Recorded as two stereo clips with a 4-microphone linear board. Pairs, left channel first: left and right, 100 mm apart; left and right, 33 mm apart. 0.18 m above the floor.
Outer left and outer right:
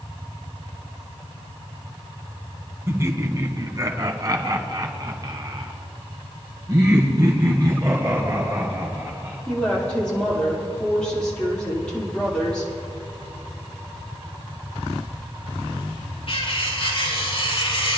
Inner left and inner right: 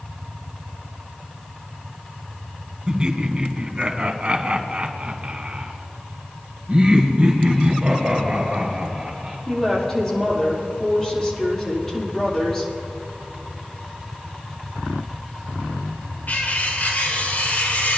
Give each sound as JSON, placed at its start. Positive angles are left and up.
{"t": 2.9, "sound": "laughter", "side_deg": -25, "distance_m": 1.6}
{"t": 9.5, "sound": "a woman speaking", "side_deg": 10, "distance_m": 5.0}
{"t": 16.3, "sound": "cutlery clinking", "side_deg": 55, "distance_m": 2.5}